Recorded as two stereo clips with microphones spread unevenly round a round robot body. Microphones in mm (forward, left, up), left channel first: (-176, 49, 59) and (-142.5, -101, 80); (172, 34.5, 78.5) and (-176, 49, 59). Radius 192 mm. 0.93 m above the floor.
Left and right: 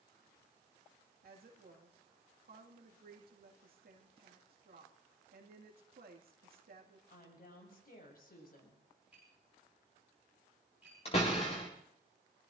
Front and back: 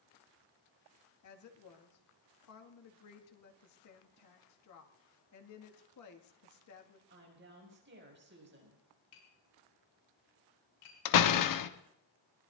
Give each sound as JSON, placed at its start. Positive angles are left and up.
{"t": 1.2, "sound": "a woman speaking", "azimuth_deg": -45, "distance_m": 2.0}
{"t": 7.1, "sound": "a woman speaking", "azimuth_deg": 120, "distance_m": 6.5}
{"t": 9.1, "sound": "tapping", "azimuth_deg": 10, "distance_m": 5.5}
{"t": 11.1, "sound": "a door slam", "azimuth_deg": 35, "distance_m": 1.2}